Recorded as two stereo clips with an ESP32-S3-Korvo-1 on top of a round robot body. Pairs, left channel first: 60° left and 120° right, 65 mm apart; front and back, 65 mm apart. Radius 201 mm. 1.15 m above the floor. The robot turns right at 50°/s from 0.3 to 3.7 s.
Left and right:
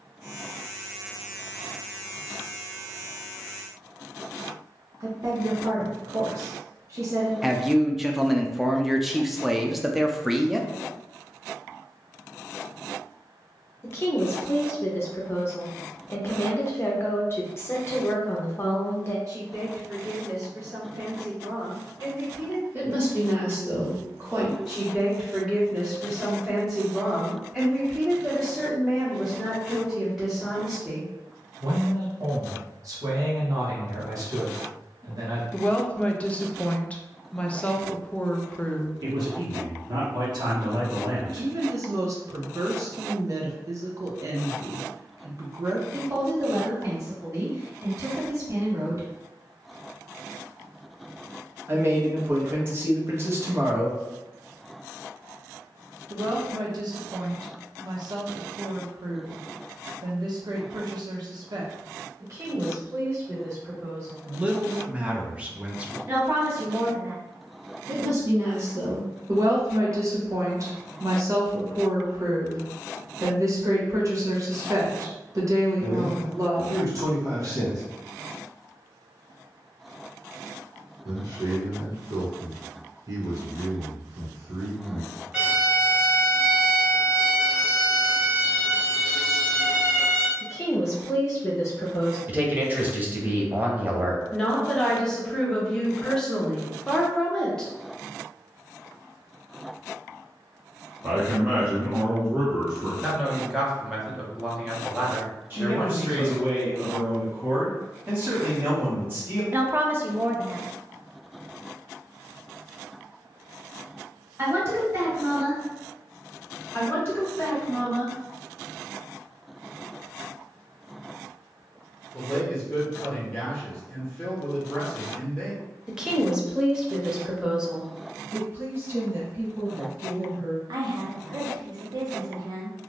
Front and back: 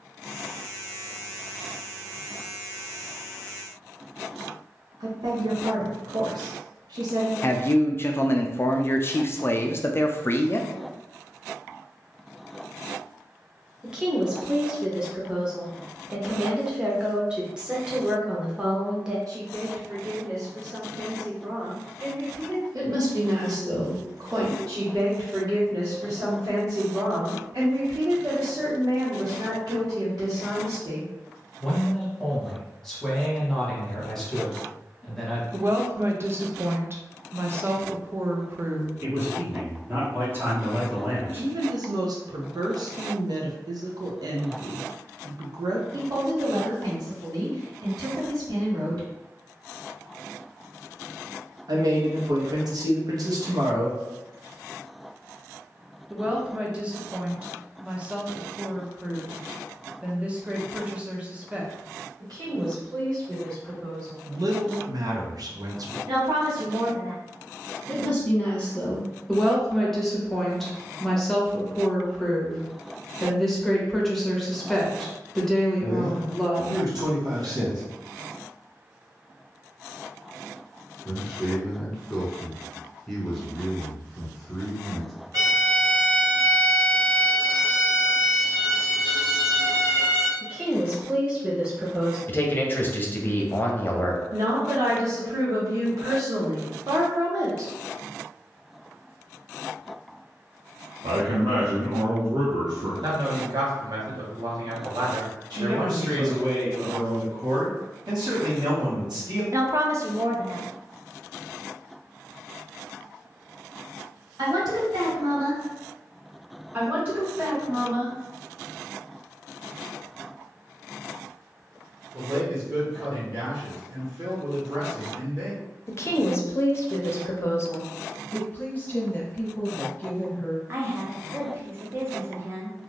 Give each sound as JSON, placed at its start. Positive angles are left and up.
{"t": 5.0, "sound": "a woman speaking", "azimuth_deg": -165, "distance_m": 0.6}
{"t": 7.4, "sound": "a man speaking", "azimuth_deg": -35, "distance_m": 0.5}
{"t": 13.8, "sound": "a woman speaking", "azimuth_deg": 105, "distance_m": 0.8}
{"t": 19.3, "sound": "a woman speaking", "azimuth_deg": -150, "distance_m": 1.3}
{"t": 22.7, "sound": "a woman speaking", "azimuth_deg": -170, "distance_m": 1.4}
{"t": 24.7, "sound": "a woman speaking", "azimuth_deg": 160, "distance_m": 1.0}
{"t": 31.6, "sound": "a man speaking", "azimuth_deg": -85, "distance_m": 1.1}
{"t": 35.5, "sound": "a woman speaking", "azimuth_deg": 130, "distance_m": 0.6}
{"t": 39.0, "sound": "a man speaking", "azimuth_deg": -125, "distance_m": 1.0}
{"t": 41.4, "sound": "a woman speaking", "azimuth_deg": -160, "distance_m": 0.7}
{"t": 45.9, "sound": "a woman speaking", "azimuth_deg": -165, "distance_m": 1.7}
{"t": 51.7, "sound": "a man speaking", "azimuth_deg": -170, "distance_m": 1.0}
{"t": 56.1, "sound": "a woman speaking", "azimuth_deg": -105, "distance_m": 0.6}
{"t": 62.2, "sound": "a woman speaking", "azimuth_deg": -165, "distance_m": 1.6}
{"t": 64.3, "sound": "a man speaking", "azimuth_deg": 170, "distance_m": 0.8}
{"t": 66.1, "sound": "a woman speaking", "azimuth_deg": 180, "distance_m": 1.1}
{"t": 67.9, "sound": "a woman speaking", "azimuth_deg": -80, "distance_m": 1.1}
{"t": 69.3, "sound": "a woman speaking", "azimuth_deg": -85, "distance_m": 0.9}
{"t": 75.8, "sound": "a man speaking", "azimuth_deg": -155, "distance_m": 1.1}
{"t": 81.0, "sound": "a man speaking", "azimuth_deg": -85, "distance_m": 1.2}
{"t": 85.3, "sound": "a violin", "azimuth_deg": 165, "distance_m": 1.4}
{"t": 90.4, "sound": "a woman speaking", "azimuth_deg": 105, "distance_m": 0.8}
{"t": 92.3, "sound": "a man speaking", "azimuth_deg": -60, "distance_m": 0.8}
{"t": 94.3, "sound": "a woman speaking", "azimuth_deg": 140, "distance_m": 0.7}
{"t": 101.0, "sound": "a man speaking", "azimuth_deg": 180, "distance_m": 0.7}
{"t": 103.0, "sound": "a man speaking", "azimuth_deg": 155, "distance_m": 0.9}
{"t": 105.5, "sound": "a man speaking", "azimuth_deg": 180, "distance_m": 1.5}
{"t": 109.5, "sound": "a woman speaking", "azimuth_deg": -165, "distance_m": 0.8}
{"t": 114.4, "sound": "a woman speaking", "azimuth_deg": -170, "distance_m": 1.8}
{"t": 116.7, "sound": "a woman speaking", "azimuth_deg": 115, "distance_m": 1.3}
{"t": 122.1, "sound": "a man speaking", "azimuth_deg": 135, "distance_m": 1.1}
{"t": 125.9, "sound": "a woman speaking", "azimuth_deg": -45, "distance_m": 0.8}
{"t": 128.3, "sound": "a woman speaking", "azimuth_deg": -65, "distance_m": 0.9}
{"t": 130.7, "sound": "a woman speaking", "azimuth_deg": -130, "distance_m": 1.0}